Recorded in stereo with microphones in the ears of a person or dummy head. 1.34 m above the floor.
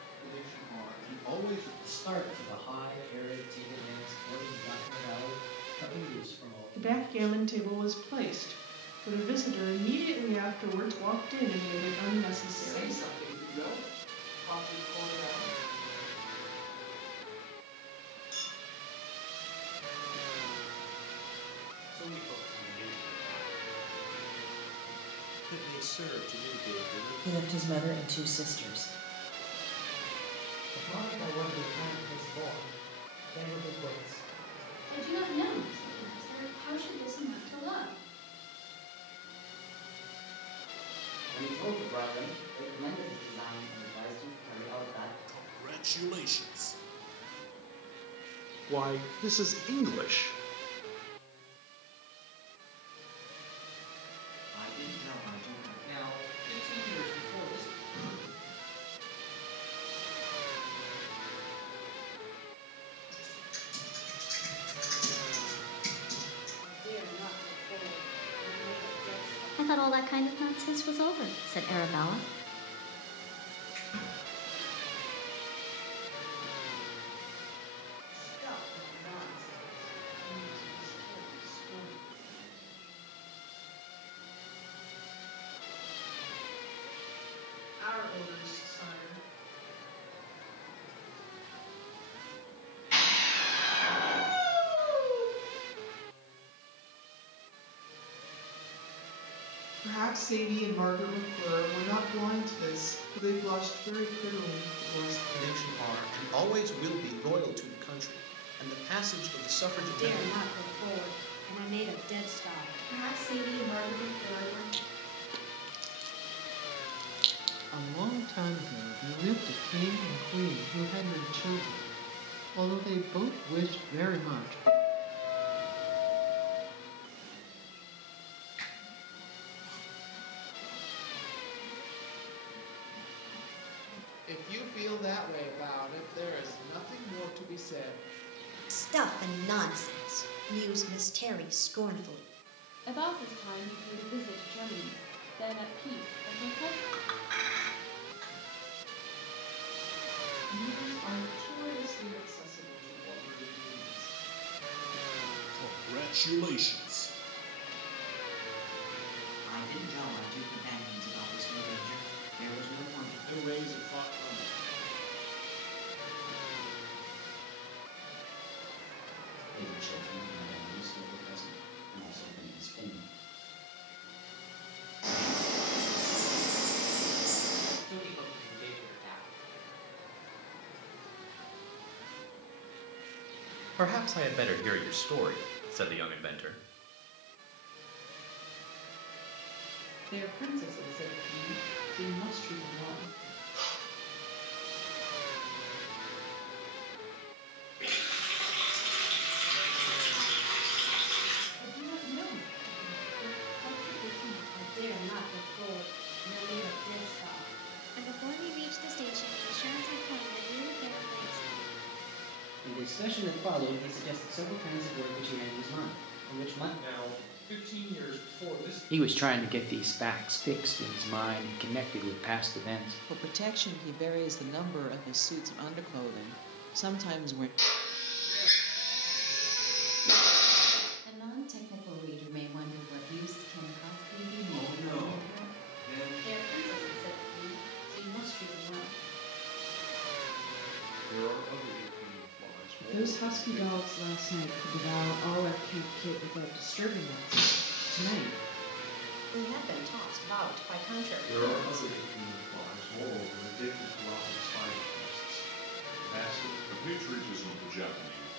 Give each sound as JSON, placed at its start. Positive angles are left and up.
{"t": 0.2, "sound": "a man speaking", "side_deg": 80, "distance_m": 2.0}
{"t": 1.8, "sound": "a man speaking", "side_deg": 40, "distance_m": 3.0}
{"t": 6.8, "sound": "a woman speaking", "side_deg": -50, "distance_m": 1.2}
{"t": 12.6, "sound": "a woman speaking", "side_deg": 80, "distance_m": 3.5}
{"t": 18.3, "sound": "a clink", "side_deg": 45, "distance_m": 1.1}
{"t": 21.9, "sound": "a man speaking", "side_deg": 75, "distance_m": 3.5}
{"t": 25.4, "sound": "a man speaking", "side_deg": 80, "distance_m": 0.8}
{"t": 27.2, "sound": "a woman speaking", "side_deg": -5, "distance_m": 0.8}
{"t": 30.8, "sound": "a man speaking", "side_deg": 25, "distance_m": 1.4}
{"t": 34.9, "sound": "a woman speaking", "side_deg": 85, "distance_m": 3.5}
{"t": 41.3, "sound": "a man speaking", "side_deg": 75, "distance_m": 3.5}
{"t": 45.3, "sound": "a man speaking", "side_deg": -70, "distance_m": 0.6}
{"t": 48.7, "sound": "a man speaking", "side_deg": -15, "distance_m": 0.5}
{"t": 54.5, "sound": "a man speaking", "side_deg": 70, "distance_m": 2.0}
{"t": 55.8, "sound": "a man speaking", "side_deg": 35, "distance_m": 3.0}
{"t": 57.7, "sound": "breathing", "side_deg": 35, "distance_m": 2.0}
{"t": 63.1, "sound": "typing on a keyboard", "side_deg": 55, "distance_m": 3.5}
{"t": 66.6, "sound": "a woman speaking", "side_deg": 75, "distance_m": 2.5}
{"t": 69.6, "sound": "a woman speaking", "side_deg": 55, "distance_m": 0.5}
{"t": 73.8, "sound": "a splash", "side_deg": 75, "distance_m": 2.0}
{"t": 78.1, "sound": "a woman speaking", "side_deg": 45, "distance_m": 3.5}
{"t": 87.8, "sound": "a woman speaking", "side_deg": 85, "distance_m": 3.5}
{"t": 92.9, "sound": "a scream", "side_deg": 40, "distance_m": 3.0}
{"t": 99.8, "sound": "a woman speaking", "side_deg": 85, "distance_m": 2.0}
{"t": 105.3, "sound": "a man speaking", "side_deg": -75, "distance_m": 0.8}
{"t": 109.8, "sound": "a woman speaking", "side_deg": -65, "distance_m": 1.0}
{"t": 112.9, "sound": "a woman speaking", "side_deg": 45, "distance_m": 3.5}
{"t": 114.7, "sound": "a rattle", "side_deg": -30, "distance_m": 0.6}
{"t": 117.7, "sound": "a woman speaking", "side_deg": -55, "distance_m": 0.6}
{"t": 124.7, "sound": "a piano", "side_deg": 70, "distance_m": 1.0}
{"t": 128.6, "sound": "a squeak", "side_deg": 40, "distance_m": 3.0}
{"t": 134.3, "sound": "a woman speaking", "side_deg": 45, "distance_m": 1.0}
{"t": 138.7, "sound": "a woman speaking", "side_deg": -80, "distance_m": 0.8}
{"t": 142.9, "sound": "a woman speaking", "side_deg": 25, "distance_m": 0.7}
{"t": 146.9, "sound": "a clink", "side_deg": -60, "distance_m": 0.7}
{"t": 150.5, "sound": "a woman speaking", "side_deg": 70, "distance_m": 4.0}
{"t": 155.5, "sound": "a man speaking", "side_deg": -55, "distance_m": 0.5}
{"t": 159.5, "sound": "a man speaking", "side_deg": 50, "distance_m": 2.0}
{"t": 163.3, "sound": "a man speaking", "side_deg": 80, "distance_m": 1.1}
{"t": 169.5, "sound": "a man speaking", "side_deg": 80, "distance_m": 3.0}
{"t": 175.0, "sound": "a bird", "side_deg": 60, "distance_m": 2.5}
{"t": 177.9, "sound": "a man speaking", "side_deg": 55, "distance_m": 1.3}
{"t": 183.8, "sound": "a man speaking", "side_deg": -65, "distance_m": 0.7}
{"t": 190.1, "sound": "a woman speaking", "side_deg": 10, "distance_m": 1.2}
{"t": 193.5, "sound": "breathing", "side_deg": -70, "distance_m": 1.2}
{"t": 197.8, "sound": "a running tap", "side_deg": 35, "distance_m": 1.4}
{"t": 201.6, "sound": "a woman speaking", "side_deg": 15, "distance_m": 1.0}
{"t": 204.5, "sound": "a woman speaking", "side_deg": -10, "distance_m": 1.7}
{"t": 208.0, "sound": "a woman speaking", "side_deg": -70, "distance_m": 0.7}
{"t": 212.6, "sound": "a man speaking", "side_deg": -5, "distance_m": 1.1}
{"t": 216.8, "sound": "a man speaking", "side_deg": 25, "distance_m": 1.3}
{"t": 218.9, "sound": "a man speaking", "side_deg": -5, "distance_m": 0.5}
{"t": 223.1, "sound": "a woman speaking", "side_deg": -60, "distance_m": 0.5}
{"t": 227.6, "sound": "a drill", "side_deg": 20, "distance_m": 1.0}
{"t": 231.0, "sound": "a woman speaking", "side_deg": -70, "distance_m": 1.4}
{"t": 234.5, "sound": "a man speaking", "side_deg": 75, "distance_m": 2.5}
{"t": 236.2, "sound": "a woman speaking", "side_deg": 40, "distance_m": 2.5}
{"t": 241.1, "sound": "a man speaking", "side_deg": -45, "distance_m": 0.6}
{"t": 242.8, "sound": "a woman speaking", "side_deg": 45, "distance_m": 0.7}
{"t": 247.3, "sound": "breaking glass", "side_deg": 20, "distance_m": 2.0}
{"t": 249.3, "sound": "a woman speaking", "side_deg": -55, "distance_m": 1.5}
{"t": 251.3, "sound": "a man speaking", "side_deg": 45, "distance_m": 1.5}
{"t": 256.7, "sound": "a man speaking", "side_deg": 60, "distance_m": 2.0}